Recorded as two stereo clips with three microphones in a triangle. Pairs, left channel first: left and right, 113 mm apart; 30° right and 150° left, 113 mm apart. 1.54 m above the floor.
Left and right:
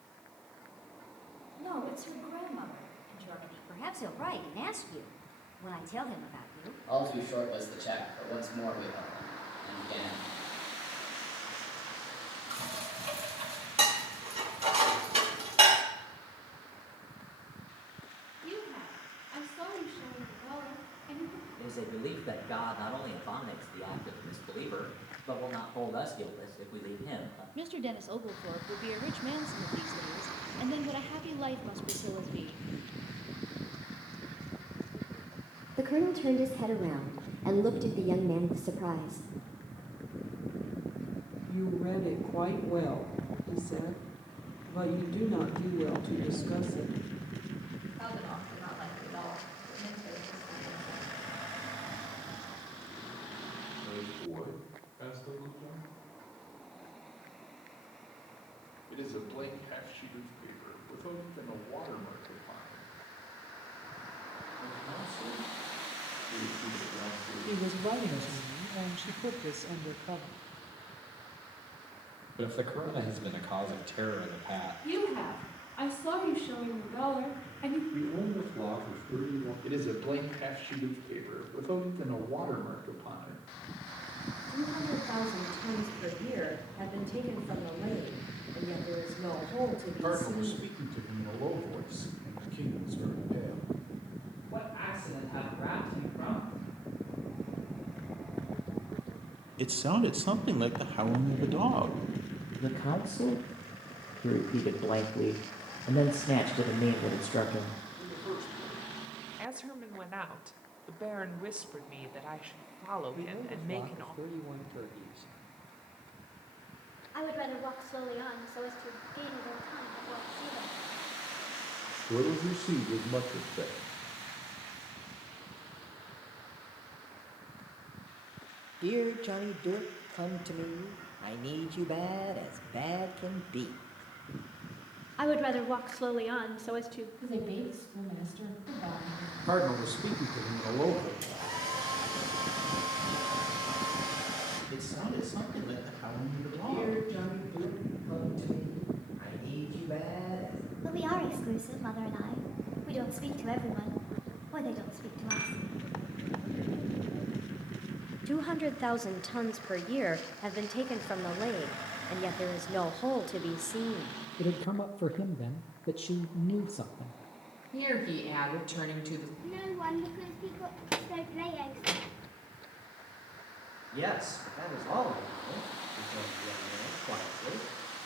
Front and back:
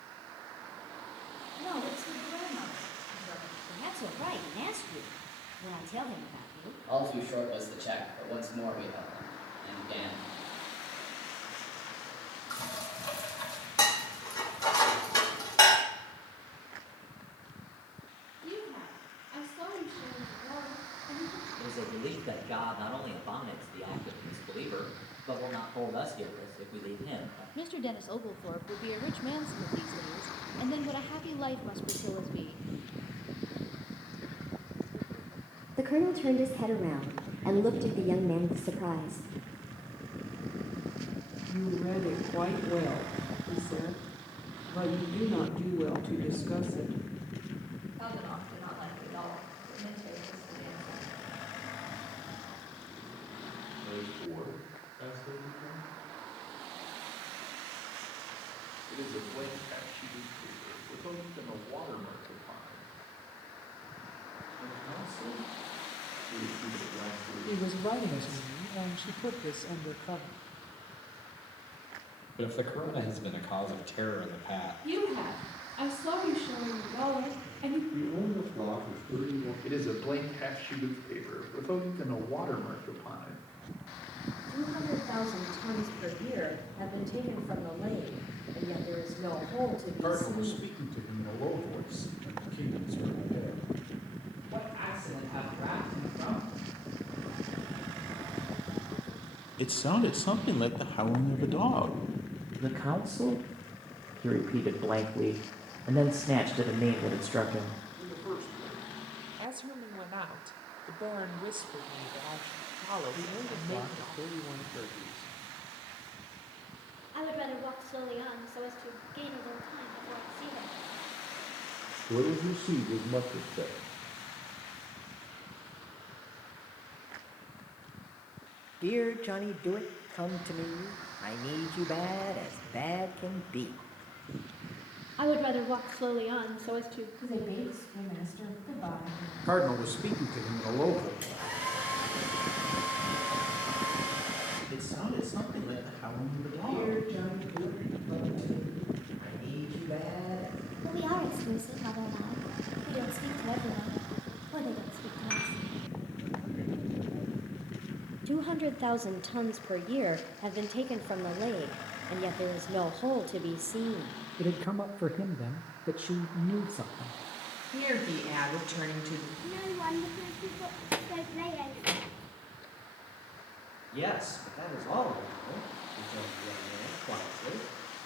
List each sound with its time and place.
1.6 s a woman speaking: 125° right, 4.5 m
3.7 s a woman speaking: 155° left, 1.6 m
6.9 s a man speaking: 140° left, 5.5 m
12.5 s dishes clattering: 85° right, 1.8 m
18.4 s a woman speaking: 170° right, 4 m
21.6 s a man speaking: 145° left, 2.5 m
27.6 s a woman speaking: 70° right, 0.7 m
31.9 s cutlery clinking: 170° right, 6.5 m
35.8 s a woman speaking: 145° right, 0.9 m
41.5 s a woman speaking: 45° left, 1.8 m
48.0 s a woman speaking: 175° right, 7 m
53.8 s a man speaking: 150° left, 6.5 m
58.9 s a man speaking: 115° left, 3 m
64.6 s a man speaking: 155° right, 7.5 m
67.5 s a woman speaking: 75° right, 1.0 m
72.4 s a man speaking: 55° right, 2.0 m
74.8 s a woman speaking: 160° left, 3.5 m
77.9 s a man speaking: 160° right, 4 m
79.6 s a man speaking: 105° right, 4 m
84.5 s a woman speaking: 155° right, 5.5 m
90.0 s a man speaking: 65° right, 2.5 m
94.5 s a man speaking: 135° left, 5.5 m
99.6 s a man speaking: 65° right, 0.7 m
102.6 s a man speaking: 85° left, 0.9 m
108.0 s a man speaking: 135° right, 6.5 m
109.4 s a woman speaking: 170° right, 0.9 m
113.1 s a man speaking: 115° right, 1.2 m
117.1 s a woman speaking: 150° left, 2 m
122.1 s a man speaking: 175° right, 1.1 m
128.8 s a man speaking: 100° right, 0.9 m
135.2 s a woman speaking: straight behind, 0.8 m
137.2 s a woman speaking: 95° right, 4 m
139.4 s a man speaking: 140° right, 1.1 m
141.2 s a hair dryer: 135° right, 3.5 m
144.7 s a man speaking: 145° right, 6 m
146.6 s a man speaking: 150° left, 5 m
150.8 s a woman speaking: 170° right, 2 m
155.3 s dishes clattering: 50° left, 2 m
158.3 s a woman speaking: 175° left, 0.6 m
164.4 s a man speaking: 75° left, 0.5 m
167.7 s a woman speaking: 130° left, 2.5 m
169.4 s a child speaking: 155° right, 0.5 m
173.9 s a man speaking: 40° right, 2.5 m